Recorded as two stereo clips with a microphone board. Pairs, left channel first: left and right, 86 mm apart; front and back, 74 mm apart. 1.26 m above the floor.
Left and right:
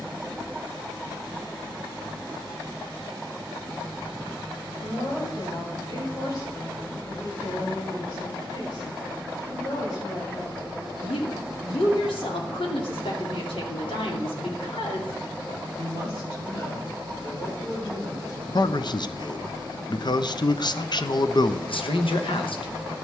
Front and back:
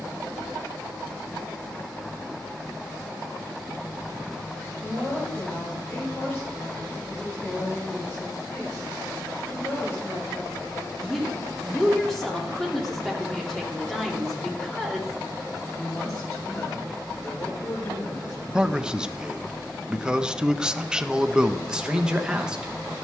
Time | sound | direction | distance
4.8 | a woman speaking | 60° left | 4.5 m
11.0 | a woman speaking | 85° left | 2.5 m
15.7 | a woman speaking | 50° left | 5 m
18.5 | a man speaking | 105° left | 0.6 m
21.7 | a man speaking | 100° left | 0.9 m